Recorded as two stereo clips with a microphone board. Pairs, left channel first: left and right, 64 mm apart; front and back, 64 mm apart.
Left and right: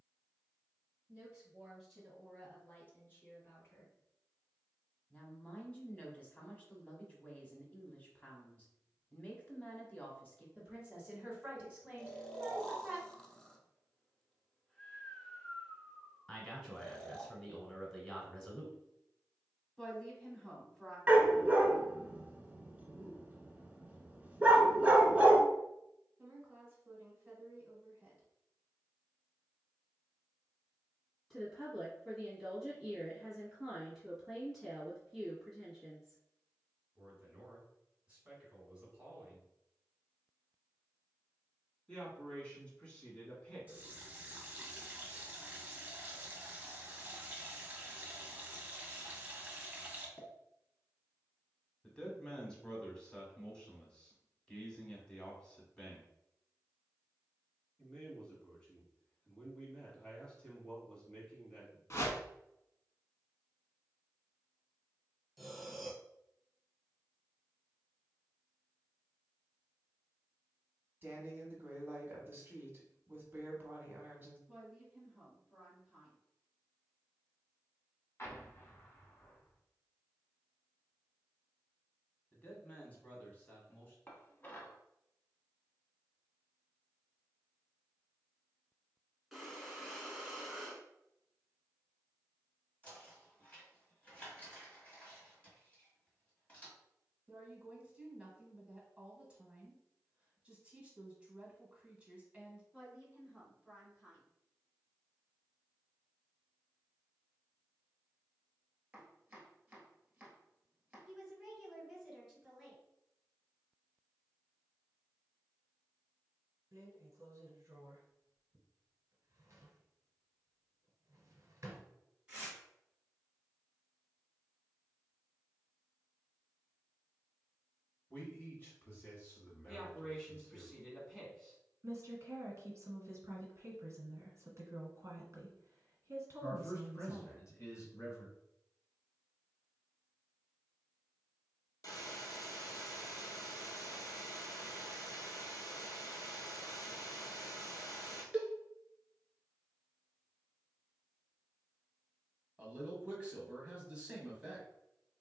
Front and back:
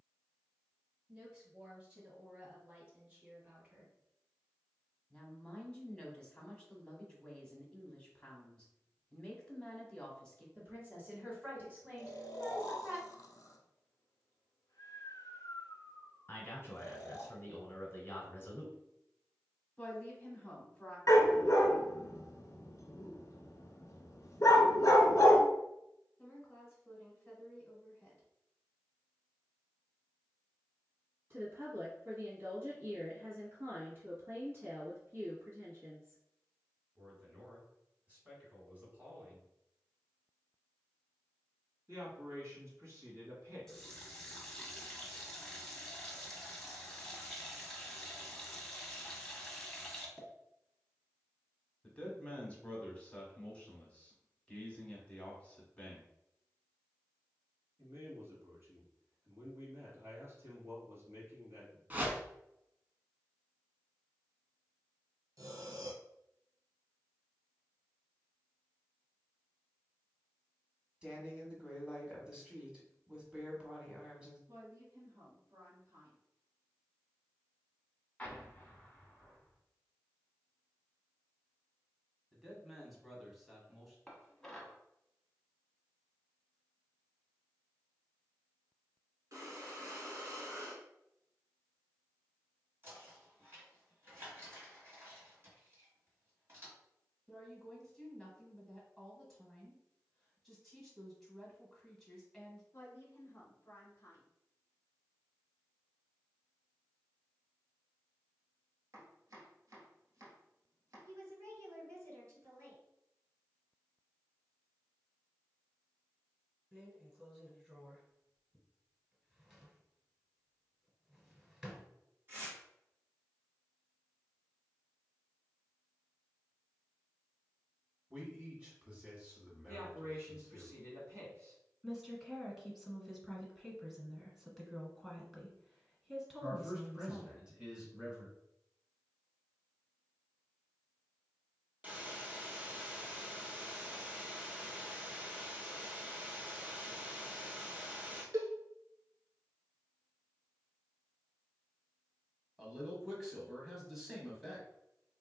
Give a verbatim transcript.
Nooks warmed to the aura of light and cheer about her. "Now mind you notice how much the luggage weighs in English pounds, and make the man at the office get—" The Princess, in her fright, exclaimed, "That is the crack—" "I got your address from the owner of the yacht Resolute. Boy, leave him home, for I'm Summer clouds floating feathery overhead. To the public, for the indulgent ear, it has inclined to a plain tale with few pretensions. Toward the north, the spectacle was appalling. The operations proceeded apace. The dead man's brother sat motionless, gazing at the opposite bank. A man was approaching, and when we met, I asked him what was making that standing in the grey light of the street with bare brawny arms and Boy, leave him home, for I'm pine. The dead man's brother sat motion. So are you going to do nothing but that all the time? Just teach those dreadful creatures and— Boy, leave him home, for I'm pine. He was a regular visitor to the lake. Bed and closing a drawer. We each possess the merit. The operations proceeded apace. Mister Kara keeps some of his private papers in there, said the girl quietly. He has told Our me so himself. Our first president is Reverend. A little quicksilver has the same effect.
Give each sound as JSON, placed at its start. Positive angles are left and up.
{"t": 1.1, "sound": "a woman speaking", "azimuth_deg": -120, "distance_m": 1.1}
{"t": 5.1, "sound": "a woman speaking", "azimuth_deg": 55, "distance_m": 1.1}
{"t": 10.6, "sound": "a woman speaking", "azimuth_deg": -150, "distance_m": 1.6}
{"t": 12.0, "sound": "snoring", "azimuth_deg": 10, "distance_m": 0.5}
{"t": 16.3, "sound": "a man speaking", "azimuth_deg": 10, "distance_m": 1.4}
{"t": 19.8, "sound": "a woman speaking", "azimuth_deg": 20, "distance_m": 1.2}
{"t": 21.1, "sound": "a dog barking", "azimuth_deg": -25, "distance_m": 0.6}
{"t": 26.2, "sound": "a woman speaking", "azimuth_deg": -65, "distance_m": 1.0}
{"t": 31.3, "sound": "a woman speaking", "azimuth_deg": 175, "distance_m": 1.4}
{"t": 37.0, "sound": "a man speaking", "azimuth_deg": -145, "distance_m": 1.8}
{"t": 41.9, "sound": "a man speaking", "azimuth_deg": 155, "distance_m": 1.7}
{"t": 43.7, "sound": "a running tap", "azimuth_deg": -70, "distance_m": 0.7}
{"t": 50.2, "sound": "a pop", "azimuth_deg": 110, "distance_m": 0.9}
{"t": 51.8, "sound": "a man speaking", "azimuth_deg": 35, "distance_m": 1.1}
{"t": 57.8, "sound": "a man speaking", "azimuth_deg": 160, "distance_m": 1.4}
{"t": 61.9, "sound": "a whoosh", "azimuth_deg": 125, "distance_m": 0.6}
{"t": 65.4, "sound": "breathing", "azimuth_deg": 180, "distance_m": 0.5}
{"t": 71.0, "sound": "a woman speaking", "azimuth_deg": -115, "distance_m": 1.2}
{"t": 74.5, "sound": "a woman speaking", "azimuth_deg": -160, "distance_m": 1.9}
{"t": 78.2, "sound": "an explosion", "azimuth_deg": 60, "distance_m": 0.8}
{"t": 82.3, "sound": "a man speaking", "azimuth_deg": 95, "distance_m": 1.1}
{"t": 84.1, "sound": "dishes clattering", "azimuth_deg": 75, "distance_m": 0.8}
{"t": 89.3, "sound": "breathing", "azimuth_deg": 180, "distance_m": 1.0}
{"t": 92.8, "sound": "knocking", "azimuth_deg": 150, "distance_m": 1.8}
{"t": 97.3, "sound": "a woman speaking", "azimuth_deg": -75, "distance_m": 1.1}
{"t": 102.7, "sound": "a woman speaking", "azimuth_deg": -10, "distance_m": 1.1}
{"t": 108.9, "sound": "chopping", "azimuth_deg": -160, "distance_m": 1.3}
{"t": 111.1, "sound": "a woman speaking", "azimuth_deg": -175, "distance_m": 1.9}
{"t": 116.7, "sound": "a drawer", "azimuth_deg": -100, "distance_m": 1.4}
{"t": 122.3, "sound": "tearing paper", "azimuth_deg": -155, "distance_m": 1.7}
{"t": 128.1, "sound": "a man speaking", "azimuth_deg": 125, "distance_m": 1.4}
{"t": 129.7, "sound": "a man speaking", "azimuth_deg": 170, "distance_m": 1.6}
{"t": 131.8, "sound": "a woman speaking", "azimuth_deg": -95, "distance_m": 1.6}
{"t": 136.4, "sound": "a man speaking", "azimuth_deg": 115, "distance_m": 1.8}
{"t": 141.8, "sound": "a hiss", "azimuth_deg": 115, "distance_m": 0.8}
{"t": 148.3, "sound": "a cowbell", "azimuth_deg": -160, "distance_m": 0.6}
{"t": 152.6, "sound": "a man speaking", "azimuth_deg": -100, "distance_m": 1.1}